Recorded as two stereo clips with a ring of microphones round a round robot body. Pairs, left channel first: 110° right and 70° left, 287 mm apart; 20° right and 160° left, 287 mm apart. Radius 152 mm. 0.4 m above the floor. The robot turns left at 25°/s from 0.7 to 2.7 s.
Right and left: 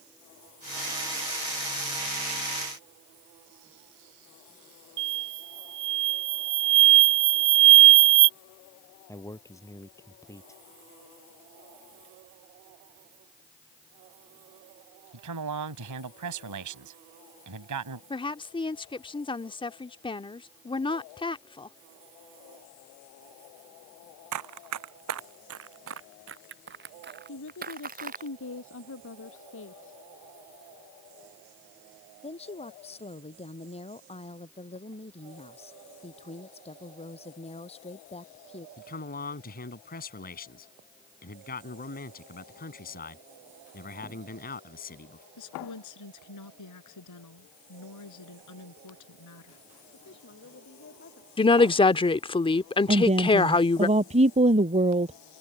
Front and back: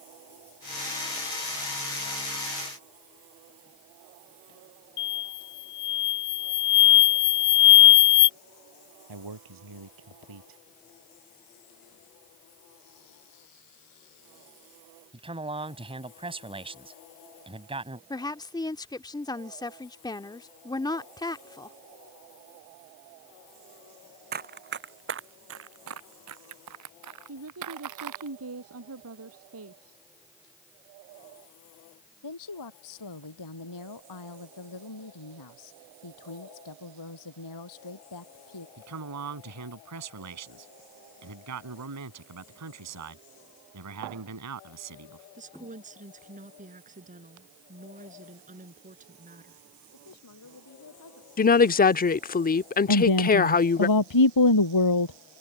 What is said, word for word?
My work is nearly complete. He'd come along to handle press relations, and had gotten... Perhaps the inscriptions on the suffrage banners were not tactful. He riveted a searching gaze on her brother's face. Then she walked slowly down the narrow aisle of the little meeting house, between its double rows of narrow, straight-backed pews. He'd come along to handle press relations, and had gotten romantic about the countryside, never having been out of a city before. This coincidence cannot be accidental, nor is it an unimportant matter. Do not exaggerate, Philippe, and, and take Danton, care how you... Of all people in the world,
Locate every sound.
5.0 s an explosion: 20° left
9.1 s a man speaking: 170° left
15.1 s a man speaking: 85° left
18.1 s a woman speaking: 75° right
24.3 s running footsteps: 95° left; by 28.3 s 130° left
27.3 s a woman speaking: 160° right
32.2 s a woman speaking: 40° right
38.8 s a man speaking: 170° right
45.4 s a woman speaking: 140° right
49.9 s a woman speaking: 60° right
51.4 s a woman speaking: 55° right
52.9 s a woman speaking: straight ahead